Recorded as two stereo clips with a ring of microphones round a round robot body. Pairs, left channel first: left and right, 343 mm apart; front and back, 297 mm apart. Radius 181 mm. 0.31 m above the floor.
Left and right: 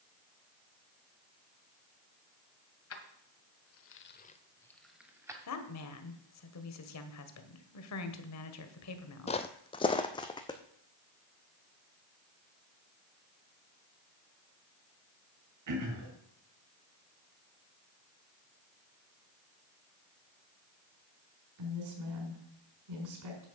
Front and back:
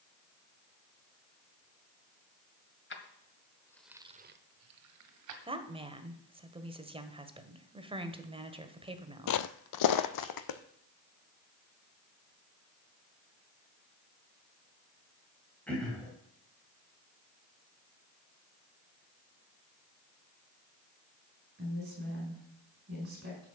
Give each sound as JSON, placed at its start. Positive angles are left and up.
{"t": 2.9, "sound": "keys jangling", "azimuth_deg": 45, "distance_m": 1.7}
{"t": 5.5, "sound": "a woman speaking", "azimuth_deg": 110, "distance_m": 1.5}
{"t": 9.3, "sound": "footsteps", "azimuth_deg": 20, "distance_m": 0.5}
{"t": 15.7, "sound": "throat clearing", "azimuth_deg": -85, "distance_m": 2.5}
{"t": 21.6, "sound": "a woman speaking", "azimuth_deg": -120, "distance_m": 4.5}